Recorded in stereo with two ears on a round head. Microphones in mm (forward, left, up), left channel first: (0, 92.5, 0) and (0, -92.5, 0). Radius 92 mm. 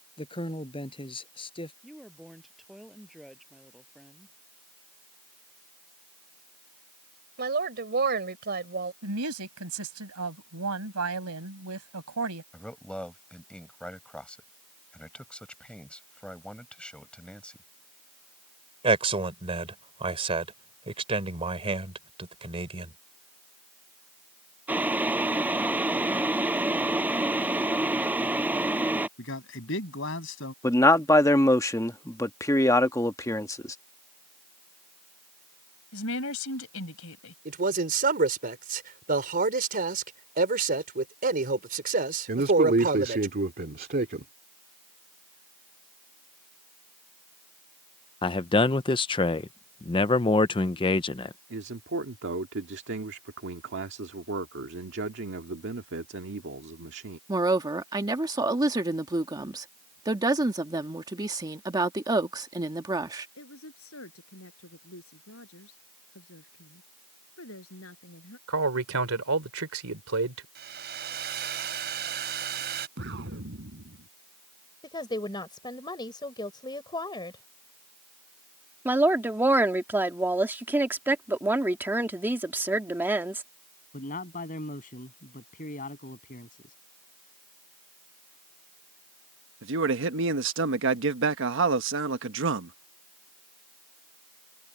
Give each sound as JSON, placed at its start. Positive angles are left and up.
{"t": 0.2, "sound": "a man speaking", "side_deg": 25}
{"t": 1.8, "sound": "a woman speaking", "side_deg": 0}
{"t": 7.4, "sound": "a woman speaking", "side_deg": -50}
{"t": 9.0, "sound": "a woman speaking", "side_deg": -85}
{"t": 12.5, "sound": "a man speaking", "side_deg": 5}
{"t": 18.8, "sound": "a man speaking", "side_deg": -30}
{"t": 24.7, "sound": "boiling", "side_deg": -10}
{"t": 29.2, "sound": "a man speaking", "side_deg": 65}
{"t": 30.6, "sound": "a man speaking", "side_deg": 15}
{"t": 35.9, "sound": "a woman speaking", "side_deg": 75}
{"t": 37.5, "sound": "a man speaking", "side_deg": -45}
{"t": 42.3, "sound": "a man speaking", "side_deg": -45}
{"t": 48.2, "sound": "a man speaking", "side_deg": 25}
{"t": 51.5, "sound": "a man speaking", "side_deg": -60}
{"t": 57.3, "sound": "a woman speaking", "side_deg": -20}
{"t": 63.4, "sound": "a woman speaking", "side_deg": 75}
{"t": 68.5, "sound": "a man speaking", "side_deg": -75}
{"t": 70.5, "sound": "a hair dryer", "side_deg": -50}
{"t": 73.0, "sound": "an explosion", "side_deg": -60}
{"t": 74.8, "sound": "a woman speaking", "side_deg": 20}
{"t": 78.8, "sound": "a woman speaking", "side_deg": -10}
{"t": 83.9, "sound": "a man speaking", "side_deg": 40}
{"t": 89.6, "sound": "a man speaking", "side_deg": -65}